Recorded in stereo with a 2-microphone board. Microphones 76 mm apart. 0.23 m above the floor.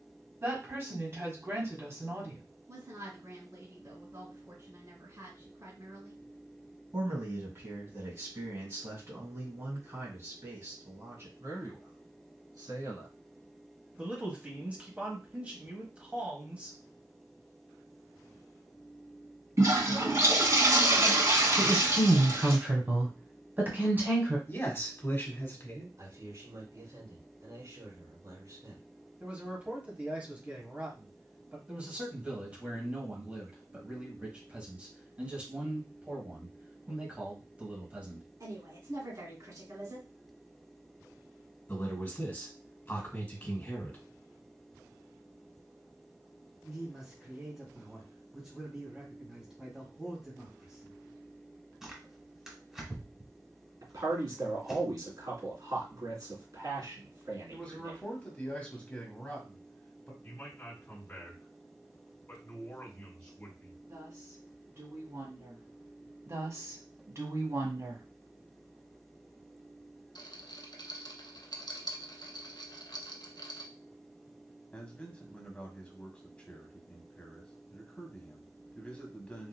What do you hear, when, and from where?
0.4 s a woman speaking: 35° right (ahead or behind), 1.5 m
2.7 s a woman speaking: 45° right (ahead or behind), 2 m
6.9 s a man speaking: 40° right (ahead or behind), 2 m
11.4 s a man speaking: 65° right (ahead or behind), 2.5 m
14.0 s a man speaking: 20° right (ahead or behind), 1.0 m
19.6 s a toilet flushing: 45° right (ahead or behind), 2.5 m
21.6 s a woman speaking: 25° right (ahead or behind), 1.5 m
24.5 s a man speaking: 35° left (ahead or behind), 1.5 m
26.0 s a man speaking: 55° right (ahead or behind), 2.5 m
29.2 s a man speaking: 20° right (ahead or behind), 1.4 m
31.7 s a man speaking: 20° right (ahead or behind), 1.3 m
38.4 s a woman speaking: 50° right (ahead or behind), 2 m
41.7 s a man speaking: 25° left (ahead or behind), 2 m
46.6 s a man speaking: 10° right (ahead or behind), 1.7 m
51.8 s tearing paper: 5° right (ahead or behind), 1.2 m
53.8 s a man speaking: 60° right (ahead or behind), 2 m
57.5 s a man speaking: 20° left (ahead or behind), 1.4 m
60.2 s a man speaking: 25° left (ahead or behind), 1.8 m
63.9 s a woman speaking: 45° right (ahead or behind), 1.9 m
66.3 s a woman speaking: 45° right (ahead or behind), 1.3 m
70.2 s a rattle: 70° left (ahead or behind), 0.9 m
74.7 s a man speaking: 15° left (ahead or behind), 1.1 m